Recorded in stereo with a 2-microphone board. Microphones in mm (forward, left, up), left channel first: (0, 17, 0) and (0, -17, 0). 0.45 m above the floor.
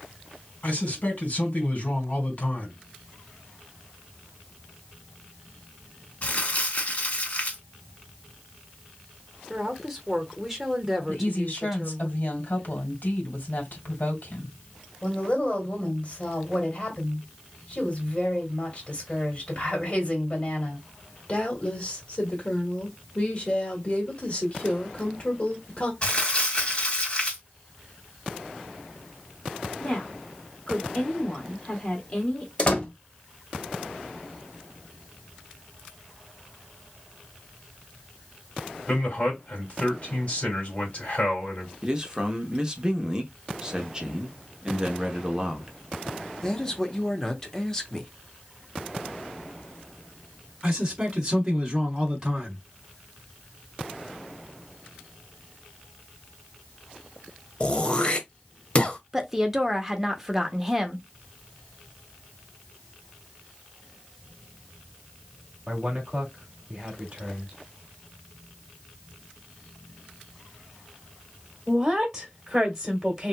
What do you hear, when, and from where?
0.6 s a man speaking: 50° left (ahead or behind), 2.0 m
6.2 s crumpling: 45° left (ahead or behind), 1.1 m
9.5 s a woman speaking: 5° right (ahead or behind), 1.0 m
11.1 s a woman speaking: 65° left (ahead or behind), 1.7 m
15.0 s a woman speaking: 35° left (ahead or behind), 1.9 m
21.3 s a woman speaking: 35° left (ahead or behind), 1.7 m
26.0 s crumpling: 30° left (ahead or behind), 1.6 m
29.8 s a woman speaking: 30° left (ahead or behind), 1.3 m
32.6 s a door slam: 35° left (ahead or behind), 1.3 m
38.9 s a man speaking: 45° left (ahead or behind), 1.9 m
41.8 s a man speaking: 20° right (ahead or behind), 0.8 m
46.4 s a man speaking: 20° left (ahead or behind), 0.8 m
50.6 s a man speaking: 20° right (ahead or behind), 1.4 m
57.6 s throat clearing: 30° left (ahead or behind), 0.7 m
59.1 s a woman speaking: 10° right (ahead or behind), 0.8 m
65.7 s a man speaking: 30° right (ahead or behind), 1.5 m
71.7 s a woman speaking: 20° right (ahead or behind), 1.2 m